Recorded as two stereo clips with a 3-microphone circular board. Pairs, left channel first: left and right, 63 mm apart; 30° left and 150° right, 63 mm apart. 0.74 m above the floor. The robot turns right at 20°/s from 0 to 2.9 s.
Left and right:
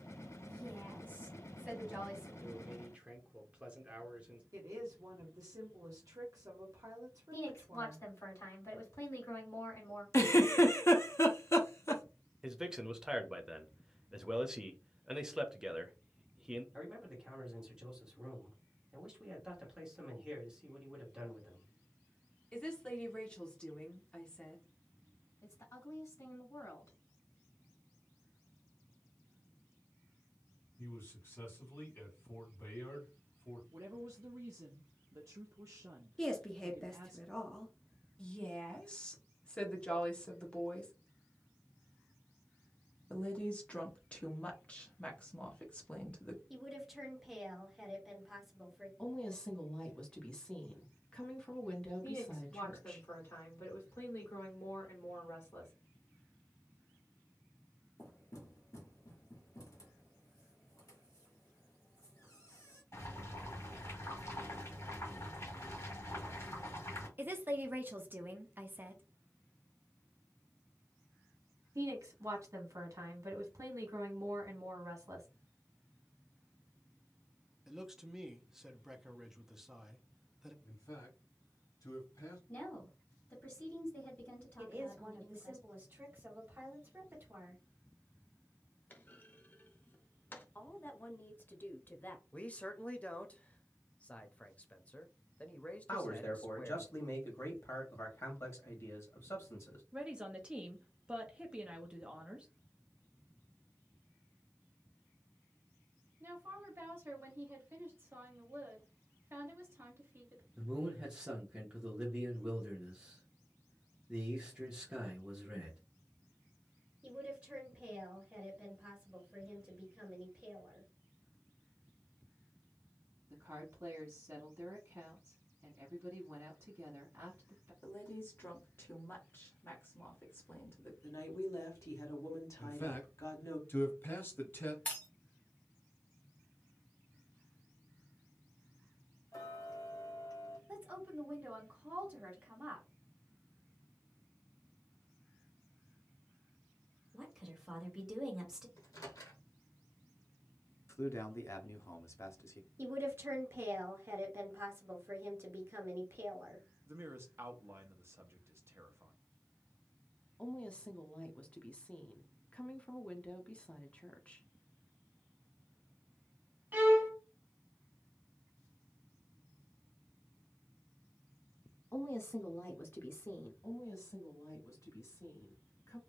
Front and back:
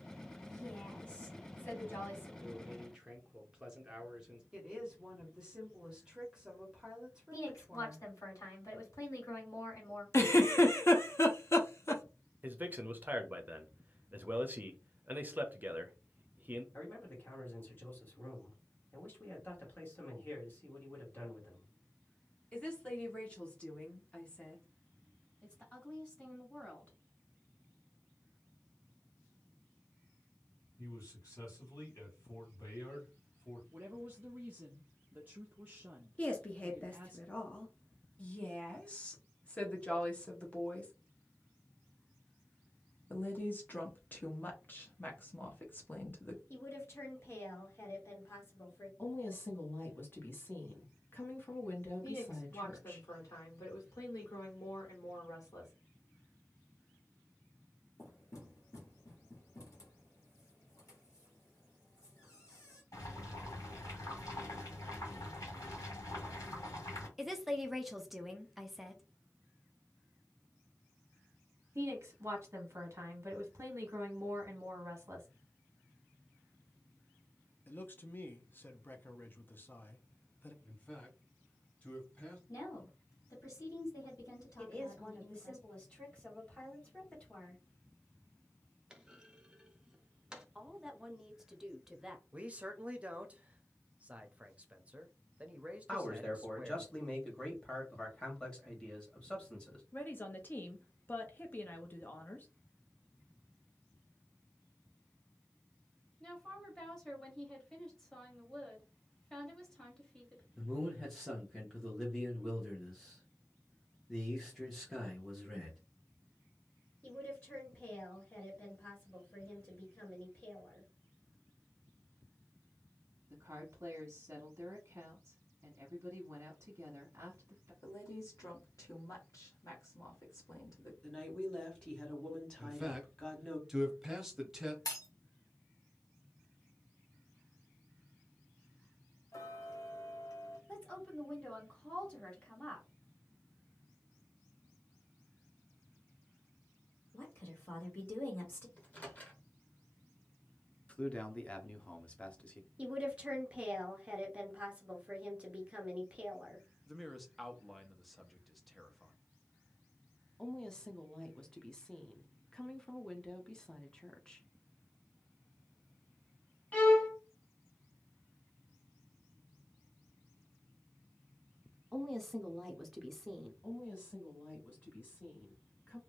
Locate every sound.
0.5 s a woman speaking: 50° right, 1.5 m; by 2.3 s 10° right, 1.5 m
2.4 s a man speaking: 105° right, 0.8 m; by 4.4 s 95° right, 0.8 m
4.5 s a woman speaking: 75° right, 1.1 m
7.3 s a woman speaking: 55° left, 1.8 m
10.1 s a giggle: 60° left, 0.6 m
12.4 s a man speaking: 170° right, 0.6 m
16.7 s a man speaking: 15° right, 1.4 m
22.5 s a woman speaking: 55° left, 1.0 m
25.4 s a woman speaking: 95° left, 1.8 m
30.8 s a man speaking: 45° left, 2 m
33.7 s a woman speaking: 95° right, 0.6 m
36.2 s a woman speaking: 25° left, 0.6 m
38.2 s a woman speaking: 55° left, 0.9 m
43.1 s a woman speaking: 45° left, 0.9 m
46.5 s a woman speaking: 5° right, 1.3 m
49.0 s a woman speaking: 25° left, 1.2 m
52.0 s a woman speaking: 50° left, 1.6 m
58.0 s knocking: 60° left, 1.4 m
62.9 s boiling: 50° left, 1.9 m
67.2 s a woman speaking: 65° right, 0.6 m
71.8 s a woman speaking: 115° right, 1.3 m
77.7 s a man speaking: 10° right, 0.6 m
80.6 s a man speaking: 95° left, 1.5 m
82.5 s a woman speaking: 25° left, 1.6 m
84.6 s a woman speaking: 45° right, 1.7 m
88.9 s a clunk: 135° left, 0.5 m
90.5 s a woman speaking: 130° left, 0.7 m
92.3 s a man speaking: 150° left, 0.6 m
95.9 s a man speaking: 100° left, 1.4 m
99.9 s a woman speaking: 20° right, 0.8 m
106.2 s a woman speaking: 50° right, 1.5 m
110.6 s a man speaking: 45° right, 1.0 m
117.0 s a woman speaking: 25° right, 1.6 m
123.3 s a woman speaking: 130° right, 1.1 m
127.8 s a woman speaking: 40° left, 1.6 m
131.0 s a woman speaking: 105° left, 1.4 m
132.6 s a man speaking: 130° left, 0.8 m
134.8 s breaking glass: 25° left, 1.2 m
139.3 s ticking: 60° left, 0.7 m
140.7 s a woman speaking: 35° right, 1.5 m
147.1 s a woman speaking: 10° right, 1.5 m
148.8 s a microwave: 90° left, 1.1 m
150.9 s a man speaking: 95° left, 0.6 m
152.8 s a woman speaking: 90° right, 0.9 m
156.9 s a man speaking: 60° right, 0.7 m
160.4 s a woman speaking: 85° left, 0.6 m
166.7 s a violin: 35° right, 0.8 m
171.9 s a woman speaking: 115° left, 0.5 m
173.6 s a woman speaking: 85° left, 1.7 m